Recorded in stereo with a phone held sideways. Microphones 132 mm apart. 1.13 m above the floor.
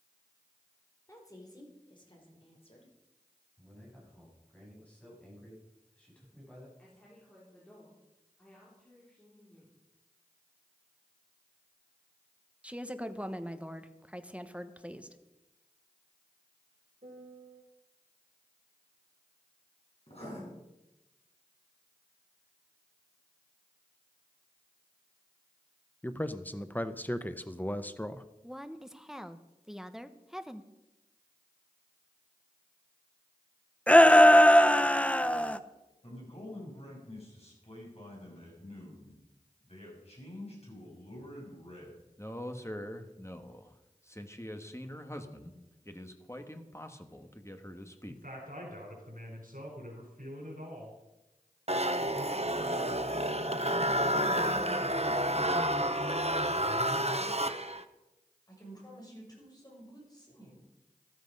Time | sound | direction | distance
1.1 | a woman speaking | 20° left (ahead or behind) | 3 m
3.6 | a man speaking | 10° left (ahead or behind) | 6.5 m
6.8 | a woman speaking | 10° left (ahead or behind) | 3.5 m
12.6 | a woman speaking | 10° right (ahead or behind) | 1.0 m
17.0 | a piano | 80° right | 2.5 m
20.1 | writing | 45° left (ahead or behind) | 6 m
26.0 | a man speaking | 10° left (ahead or behind) | 0.7 m
28.4 | a woman speaking | 5° right (ahead or behind) | 0.9 m
33.9 | a shout | 10° left (ahead or behind) | 0.7 m
36.0 | a man speaking | 45° left (ahead or behind) | 7 m
42.2 | a man speaking | 20° left (ahead or behind) | 1.4 m
48.1 | a man speaking | 80° right | 4 m
51.7 | a zipper | 50° right (ahead or behind) | 0.8 m
58.5 | a woman speaking | 25° left (ahead or behind) | 6.5 m